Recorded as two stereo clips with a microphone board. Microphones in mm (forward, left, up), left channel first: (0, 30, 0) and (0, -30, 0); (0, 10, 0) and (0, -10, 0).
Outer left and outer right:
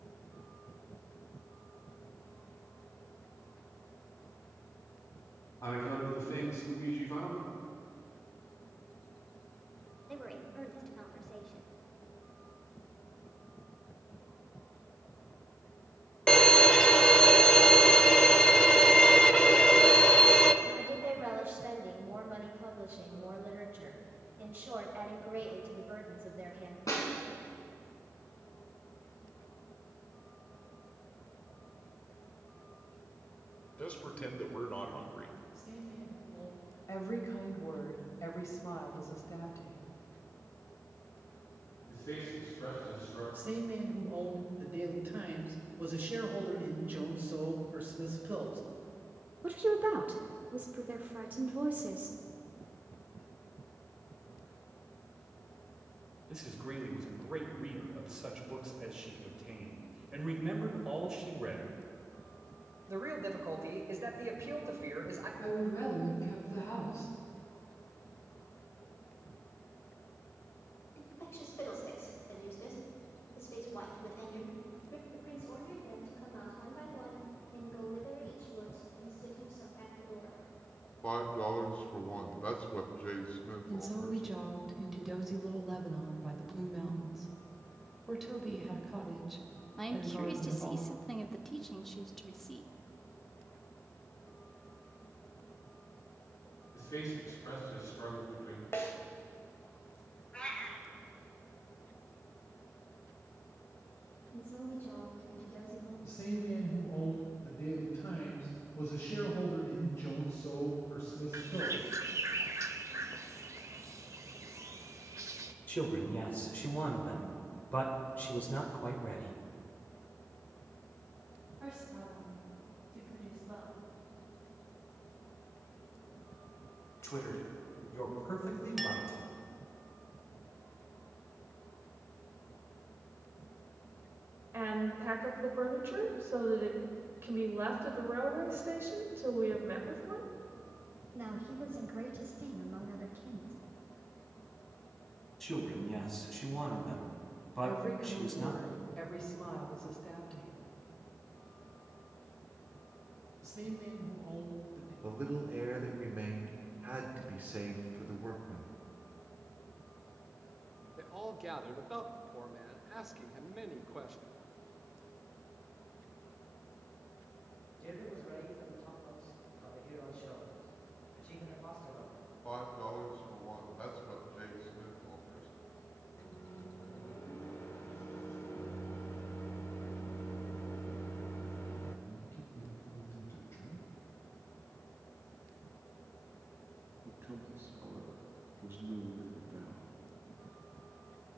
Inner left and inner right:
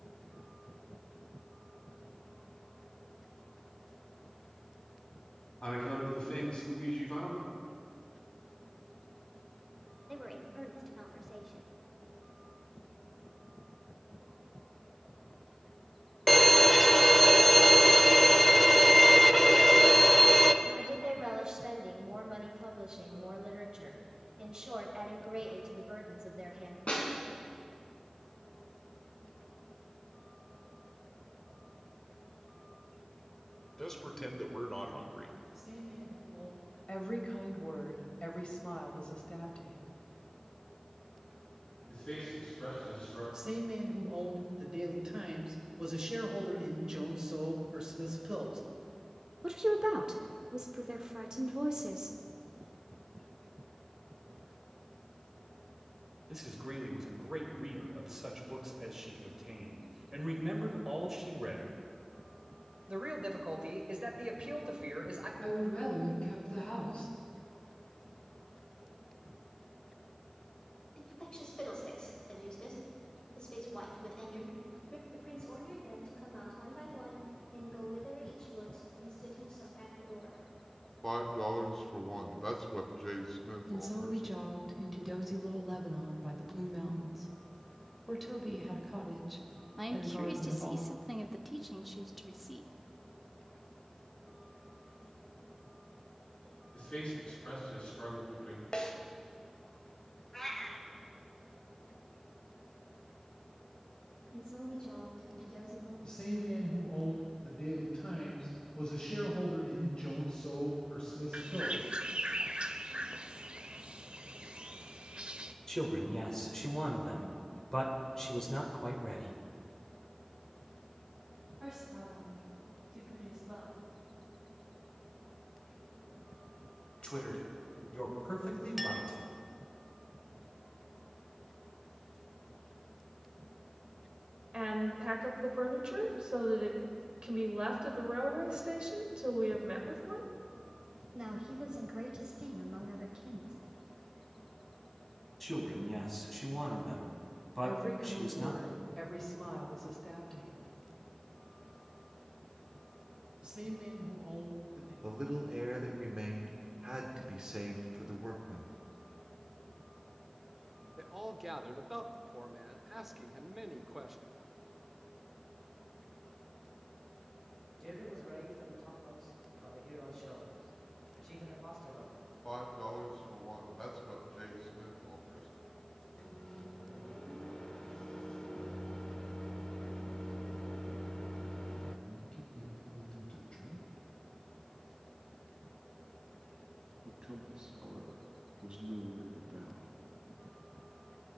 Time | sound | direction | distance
5.6 | a man speaking | 65° left (ahead or behind) | 4 m
10.1 | a woman speaking | centre (ahead or behind) | 1.7 m
16.3 | a violin | 15° left (ahead or behind) | 0.6 m
20.6 | a woman speaking | 40° right (ahead or behind) | 2.5 m
26.9 | a snare drum | 80° left | 3 m
33.8 | a man speaking | 25° left (ahead or behind) | 1.6 m
35.5 | a man speaking | 10° right (ahead or behind) | 6 m
36.9 | a woman speaking | 70° left (ahead or behind) | 1.8 m
41.9 | a man speaking | 80° left | 6 m
43.3 | a man speaking | 35° right (ahead or behind) | 2.5 m
49.4 | a woman speaking | 35° right (ahead or behind) | 0.8 m
56.3 | a man speaking | 15° right (ahead or behind) | 2.5 m
62.9 | a man speaking | 60° right (ahead or behind) | 1.9 m
65.4 | a woman speaking | 80° left | 4.5 m
71.0 | a woman speaking | 50° left (ahead or behind) | 2.5 m
75.1 | a woman speaking | 55° left (ahead or behind) | 2 m
81.0 | a man speaking | 25° left (ahead or behind) | 1.3 m
83.7 | a woman speaking | 5° right (ahead or behind) | 2 m
89.8 | a woman speaking | 5° left (ahead or behind) | 0.7 m
96.7 | a man speaking | 80° left | 6.5 m
98.7 | a snare drum | 45° left (ahead or behind) | 1.4 m
100.3 | a cat meowing | 20° left (ahead or behind) | 1.6 m
104.3 | a woman speaking | 35° left (ahead or behind) | 5.5 m
106.0 | a man speaking | 60° left (ahead or behind) | 2.0 m
111.3 | a bird | 70° right (ahead or behind) | 0.6 m
115.7 | a man speaking | 35° left (ahead or behind) | 1.8 m
121.6 | a woman speaking | 15° right (ahead or behind) | 4.5 m
127.0 | a man speaking | 65° left (ahead or behind) | 3 m
128.8 | a clink | 5° right (ahead or behind) | 1.0 m
134.5 | a woman speaking | 50° right (ahead or behind) | 2.5 m
141.1 | a woman speaking | 40° right (ahead or behind) | 2.5 m
145.4 | a man speaking | 5° left (ahead or behind) | 3 m
147.6 | a woman speaking | 15° left (ahead or behind) | 2.5 m
153.4 | a man speaking | 70° right (ahead or behind) | 3 m
155.0 | a man speaking | 35° right (ahead or behind) | 1.2 m
161.0 | a man speaking | 5° right (ahead or behind) | 0.9 m
167.8 | a man speaking | 20° left (ahead or behind) | 5.5 m
172.4 | a man speaking | 20° left (ahead or behind) | 3 m
176.2 | a microwave | 50° left (ahead or behind) | 1.0 m
182.1 | a man speaking | 50° left (ahead or behind) | 2.5 m
187.1 | a man speaking | 45° right (ahead or behind) | 3 m